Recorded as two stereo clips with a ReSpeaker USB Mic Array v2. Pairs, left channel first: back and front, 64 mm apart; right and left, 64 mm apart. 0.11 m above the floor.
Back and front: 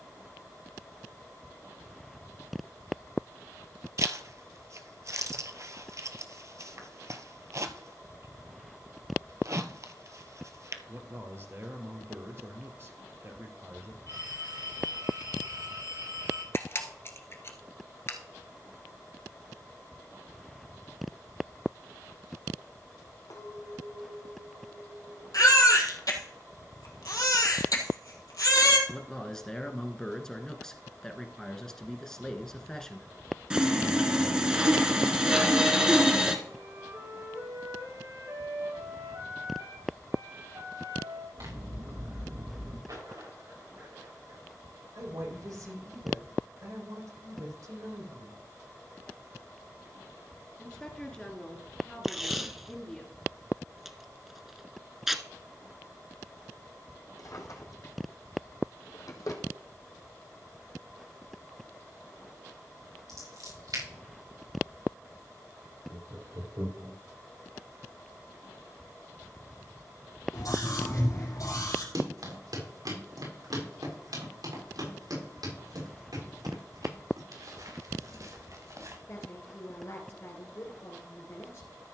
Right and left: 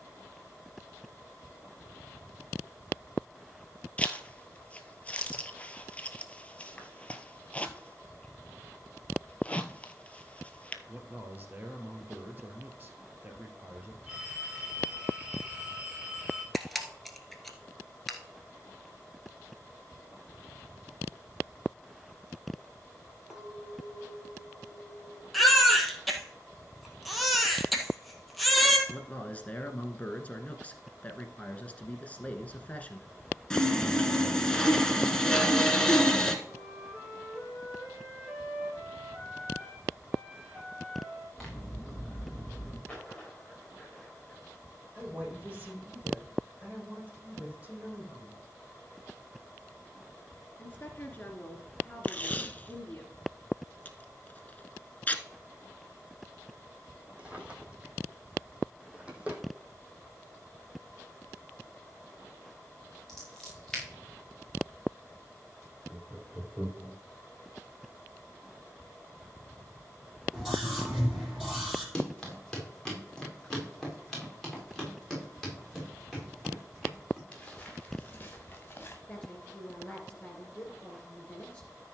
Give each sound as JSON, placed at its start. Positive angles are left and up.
{"t": 4.0, "sound": "a zipper", "azimuth_deg": -25, "distance_m": 0.8}
{"t": 10.9, "sound": "a man speaking", "azimuth_deg": 40, "distance_m": 1.9}
{"t": 14.1, "sound": "a phone ringing", "azimuth_deg": 10, "distance_m": 6.5}
{"t": 16.5, "sound": "a camera shutter", "azimuth_deg": -175, "distance_m": 1.4}
{"t": 23.3, "sound": "a clink", "azimuth_deg": 170, "distance_m": 2.5}
{"t": 25.3, "sound": "a baby crying", "azimuth_deg": 180, "distance_m": 1.7}
{"t": 28.9, "sound": "a man speaking", "azimuth_deg": -110, "distance_m": 1.2}
{"t": 33.5, "sound": "sawing", "azimuth_deg": -40, "distance_m": 1.3}
{"t": 36.5, "sound": "a flute", "azimuth_deg": 5, "distance_m": 4.5}
{"t": 41.4, "sound": "scissors", "azimuth_deg": -5, "distance_m": 3.5}
{"t": 42.9, "sound": "a dropped coin", "azimuth_deg": -15, "distance_m": 5.5}
{"t": 45.0, "sound": "a woman speaking", "azimuth_deg": 25, "distance_m": 5.0}
{"t": 50.6, "sound": "a woman speaking", "azimuth_deg": -115, "distance_m": 1.9}
{"t": 52.0, "sound": "tape being pulled", "azimuth_deg": -80, "distance_m": 0.7}
{"t": 57.2, "sound": "a drawer", "azimuth_deg": 160, "distance_m": 1.7}
{"t": 63.1, "sound": "scissors", "azimuth_deg": -5, "distance_m": 4.0}
{"t": 65.9, "sound": "laughter", "azimuth_deg": 20, "distance_m": 3.0}
{"t": 70.3, "sound": "a scream", "azimuth_deg": 180, "distance_m": 3.5}
{"t": 72.0, "sound": "running footsteps", "azimuth_deg": -10, "distance_m": 4.5}
{"t": 77.3, "sound": "footsteps", "azimuth_deg": -15, "distance_m": 3.5}
{"t": 79.1, "sound": "a woman speaking", "azimuth_deg": -150, "distance_m": 2.5}